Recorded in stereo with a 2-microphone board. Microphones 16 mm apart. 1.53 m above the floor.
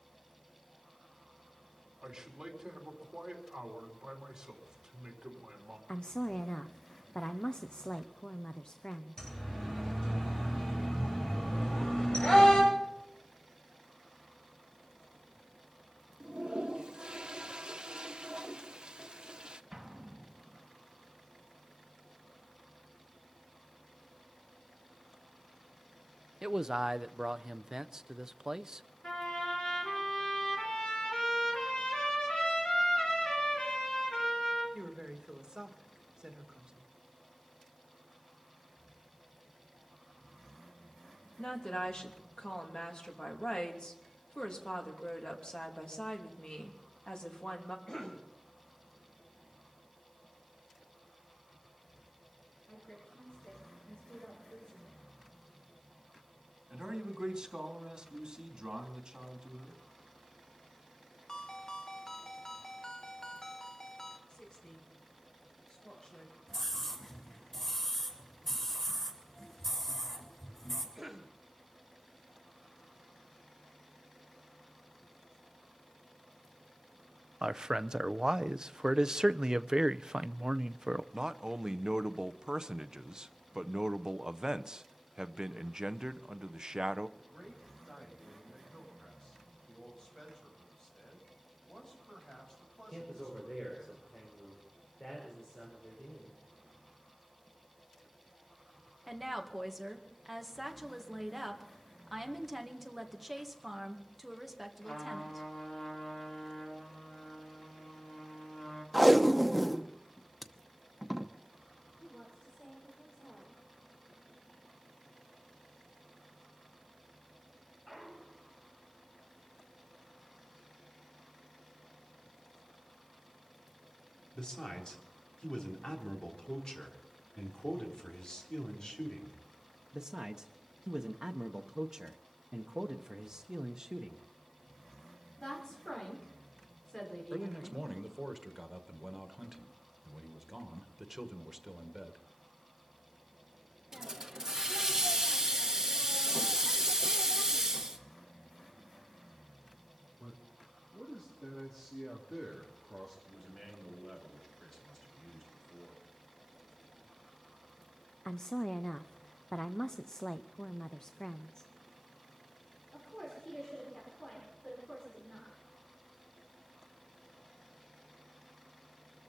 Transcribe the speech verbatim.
I should like to have a quiet hour by myself to make up my mind. I'm sorry enough, but I mustn't slight poor mother's friend. It was I that brought him thence to this place. You were very philosophic, said her cousin. Not that I should call him master by rights, for his father rode up side by side with me, as if one mu- I And are you a great scholar, asked Lucy, drawing the child to her. Sixty. Scotchwood. Our friends are wise, for it is certainly a very fine morning for... Not only notable personages, but notable events have been engendered under the shadow. Great night in the Hill Press, the old Spencer homestead, once perhaps the pleasant... Camp is over there, said Kangaroo. That is the son of their dean. And now, Poyser, as Satchel is laid up, I am intending to let the Chase farm to a respectable tenant. Besides, he was an admirable poacher, and quoted for his skill in shooting. Besides, he was an admirable poacher, and quoted for his skill in shooting. That's Frank, said Lady Early Henry. Next morning, the forester got up and went out hunting, and when he was gone, the children were still in bed. What, what is that I see out there? Across it was a manual lever which Chris must have used before. I'm sorry enough, but I mustn't slight poor mother's friends. Of course, Peter should have kept quiet, but of course he did not.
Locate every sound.
2.0 s a man speaking: 40° right (ahead or behind), 4 m
5.9 s a woman speaking: 70° left (ahead or behind), 0.8 m
9.2 s a siren: 40° left (ahead or behind), 9.5 m; by 12.6 s 65° left (ahead or behind), 11 m
16.2 s a toilet flushing: 70° right (ahead or behind), 0.6 m
19.7 s an explosion: 40° right (ahead or behind), 1.7 m
26.4 s a man speaking: 40° right (ahead or behind), 0.5 m
29.0 s a trumpet: 75° left (ahead or behind), 6 m
34.7 s a woman speaking: 60° right (ahead or behind), 2.5 m
41.4 s a woman speaking: 75° left (ahead or behind), 3 m
47.9 s a cough: 70° left (ahead or behind), 7 m
52.7 s a woman speaking: 85° left, 8.5 m
56.7 s a man speaking: 60° right (ahead or behind), 3 m
61.3 s a ringtone: 35° left (ahead or behind), 1.2 m
64.3 s a woman speaking: 80° left, 7 m
66.5 s a scream: 30° left (ahead or behind), 4.5 m
71.0 s a cough: 15° right (ahead or behind), 2.0 m
77.4 s a man speaking: 50° right (ahead or behind), 0.5 m
81.1 s a man speaking: 50° right (ahead or behind), 0.7 m
87.2 s a man speaking: 35° left (ahead or behind), 7.5 m
92.9 s a man speaking: 40° left (ahead or behind), 5 m
99.1 s a woman speaking: 10° right (ahead or behind), 2 m
104.8 s a trumpet: 85° left, 4.5 m
108.9 s tape being pulled: 5° left (ahead or behind), 1.0 m
112.0 s a woman speaking: 70° left (ahead or behind), 4.5 m
117.9 s a clunk: 10° left (ahead or behind), 8.5 m
124.3 s a man speaking: 55° left (ahead or behind), 3.5 m
129.9 s a man speaking: 35° right (ahead or behind), 0.8 m
135.4 s a woman speaking: 45° left (ahead or behind), 5.5 m
137.3 s a man speaking: 10° right (ahead or behind), 1.4 m
143.9 s a hiss: 40° right (ahead or behind), 1.6 m
150.2 s a man speaking: 20° left (ahead or behind), 3 m
153.2 s a man speaking: 20° left (ahead or behind), 8 m
158.2 s a woman speaking: 40° left (ahead or behind), 0.6 m
162.9 s a woman speaking: 30° left (ahead or behind), 5.5 m